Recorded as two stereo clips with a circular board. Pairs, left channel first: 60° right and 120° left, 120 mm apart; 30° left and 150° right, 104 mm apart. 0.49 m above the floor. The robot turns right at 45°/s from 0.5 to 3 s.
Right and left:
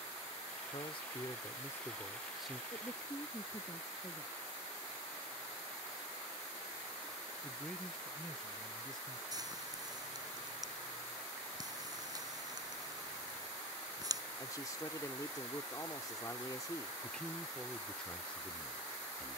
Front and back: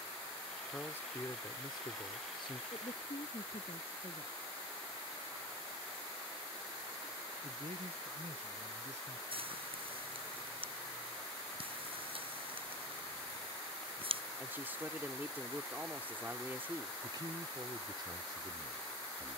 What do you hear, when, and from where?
0.7 s a man speaking: 45° right; by 2.6 s 40° left
2.7 s a woman speaking: 10° right; by 4.3 s 5° left
7.4 s a man speaking: 145° right
9.3 s frying: straight behind
14.4 s a man speaking: 95° right
17.0 s a man speaking: 140° right